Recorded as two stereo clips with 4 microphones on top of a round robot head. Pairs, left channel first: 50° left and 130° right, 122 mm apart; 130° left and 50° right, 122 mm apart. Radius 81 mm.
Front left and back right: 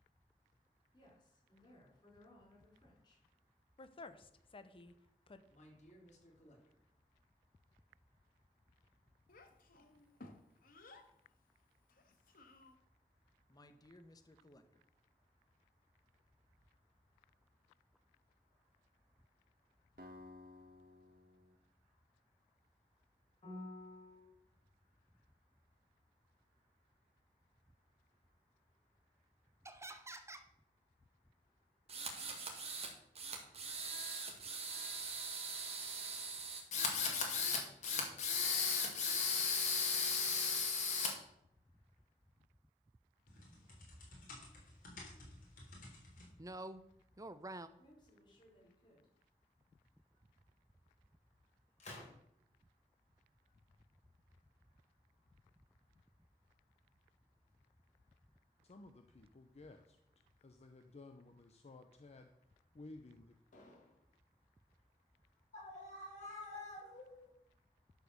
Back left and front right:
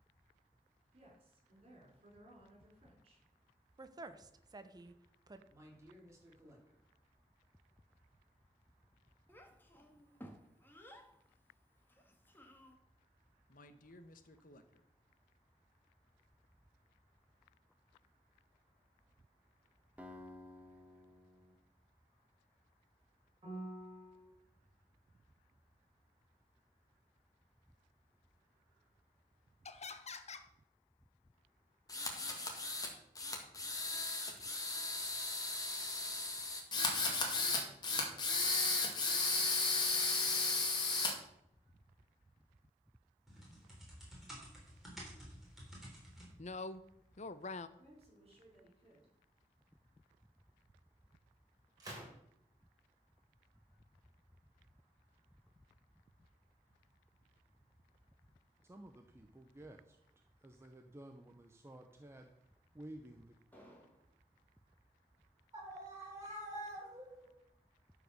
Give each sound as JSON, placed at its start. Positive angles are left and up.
{"t": 0.9, "sound": "a woman speaking", "azimuth_deg": -5, "distance_m": 4.5}
{"t": 3.8, "sound": "a woman speaking", "azimuth_deg": 5, "distance_m": 0.9}
{"t": 5.5, "sound": "a man speaking", "azimuth_deg": 20, "distance_m": 3.0}
{"t": 9.3, "sound": "a child speaking", "azimuth_deg": 55, "distance_m": 1.5}
{"t": 13.5, "sound": "a man speaking", "azimuth_deg": 110, "distance_m": 1.0}
{"t": 20.0, "sound": "a guitar", "azimuth_deg": -125, "distance_m": 1.0}
{"t": 23.4, "sound": "a piano", "azimuth_deg": 5, "distance_m": 6.5}
{"t": 29.6, "sound": "laughter", "azimuth_deg": 160, "distance_m": 1.2}
{"t": 31.9, "sound": "a drill", "azimuth_deg": -170, "distance_m": 2.0}
{"t": 36.7, "sound": "a drill", "azimuth_deg": 75, "distance_m": 2.0}
{"t": 43.3, "sound": "typing on a keyboard", "azimuth_deg": 40, "distance_m": 3.5}
{"t": 46.4, "sound": "a woman speaking", "azimuth_deg": 165, "distance_m": 0.6}
{"t": 47.8, "sound": "a woman speaking", "azimuth_deg": -5, "distance_m": 5.0}
{"t": 51.8, "sound": "a gunshot", "azimuth_deg": 15, "distance_m": 4.0}
{"t": 58.6, "sound": "a man speaking", "azimuth_deg": 20, "distance_m": 0.8}
{"t": 63.5, "sound": "an explosion", "azimuth_deg": 55, "distance_m": 2.5}
{"t": 65.5, "sound": "a scream", "azimuth_deg": 15, "distance_m": 5.5}